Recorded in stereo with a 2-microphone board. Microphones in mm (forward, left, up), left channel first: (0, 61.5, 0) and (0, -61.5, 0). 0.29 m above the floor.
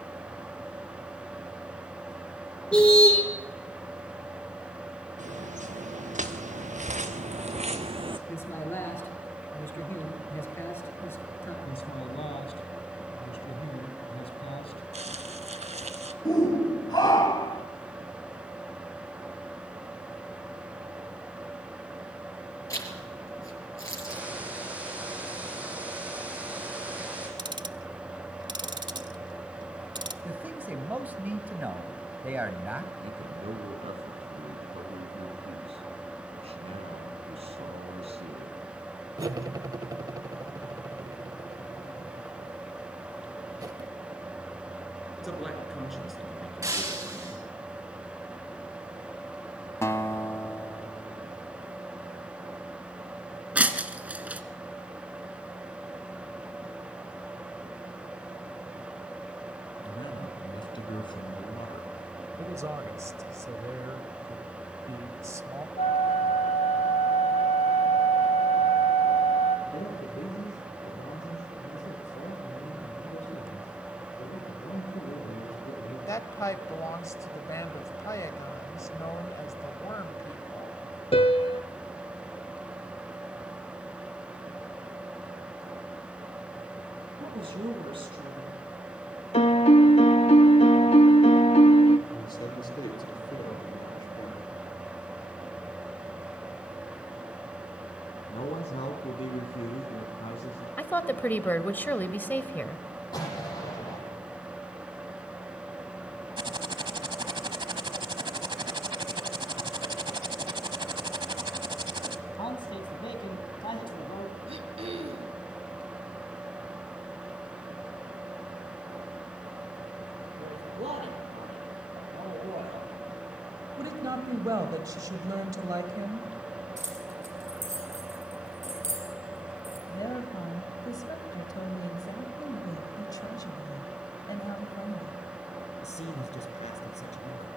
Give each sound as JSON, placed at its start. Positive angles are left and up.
{"t": 2.7, "sound": "a car horn", "side_deg": 10, "distance_m": 5.0}
{"t": 5.2, "sound": "footsteps", "side_deg": -80, "distance_m": 3.5}
{"t": 8.3, "sound": "a man speaking", "side_deg": 20, "distance_m": 5.0}
{"t": 11.7, "sound": "a man speaking", "side_deg": 55, "distance_m": 2.0}
{"t": 14.9, "sound": "crumpling", "side_deg": -65, "distance_m": 1.3}
{"t": 16.2, "sound": "a shout", "side_deg": 35, "distance_m": 2.0}
{"t": 22.7, "sound": "a zipper", "side_deg": 25, "distance_m": 6.0}
{"t": 24.1, "sound": "a hiss", "side_deg": -10, "distance_m": 7.0}
{"t": 27.4, "sound": "ticking", "side_deg": -40, "distance_m": 0.8}
{"t": 30.2, "sound": "a man speaking", "side_deg": -15, "distance_m": 1.5}
{"t": 33.0, "sound": "a man speaking", "side_deg": -55, "distance_m": 3.0}
{"t": 39.2, "sound": "cutlery clinking", "side_deg": -30, "distance_m": 0.5}
{"t": 45.2, "sound": "a man speaking", "side_deg": 0, "distance_m": 5.0}
{"t": 46.6, "sound": "breaking glass", "side_deg": -25, "distance_m": 4.5}
{"t": 49.8, "sound": "a guitar", "side_deg": 20, "distance_m": 0.7}
{"t": 53.5, "sound": "breaking glass", "side_deg": -10, "distance_m": 1.6}
{"t": 59.8, "sound": "a man speaking", "side_deg": 40, "distance_m": 3.5}
{"t": 62.4, "sound": "a man speaking", "side_deg": -25, "distance_m": 1.0}
{"t": 65.8, "sound": "a flute", "side_deg": 60, "distance_m": 6.0}
{"t": 69.7, "sound": "a man speaking", "side_deg": 70, "distance_m": 5.0}
{"t": 76.1, "sound": "a woman speaking", "side_deg": 25, "distance_m": 1.2}
{"t": 81.1, "sound": "a piano", "side_deg": 50, "distance_m": 1.2}
{"t": 87.2, "sound": "a woman speaking", "side_deg": -45, "distance_m": 3.0}
{"t": 89.3, "sound": "a piano", "side_deg": 60, "distance_m": 0.7}
{"t": 92.1, "sound": "a man speaking", "side_deg": 35, "distance_m": 7.0}
{"t": 98.3, "sound": "a man speaking", "side_deg": 55, "distance_m": 2.0}
{"t": 100.8, "sound": "a woman speaking", "side_deg": 15, "distance_m": 1.2}
{"t": 103.1, "sound": "an explosion", "side_deg": 35, "distance_m": 9.0}
{"t": 106.4, "sound": "typing on a keyboard", "side_deg": -40, "distance_m": 1.2}
{"t": 112.4, "sound": "a man speaking", "side_deg": 45, "distance_m": 1.7}
{"t": 114.5, "sound": "throat clearing", "side_deg": -55, "distance_m": 2.5}
{"t": 120.4, "sound": "a woman speaking", "side_deg": -60, "distance_m": 6.5}
{"t": 123.8, "sound": "a woman speaking", "side_deg": -30, "distance_m": 1.6}
{"t": 126.8, "sound": "keys jangling", "side_deg": -80, "distance_m": 6.5}
{"t": 129.9, "sound": "a woman speaking", "side_deg": 30, "distance_m": 1.8}
{"t": 135.8, "sound": "a man speaking", "side_deg": 65, "distance_m": 3.5}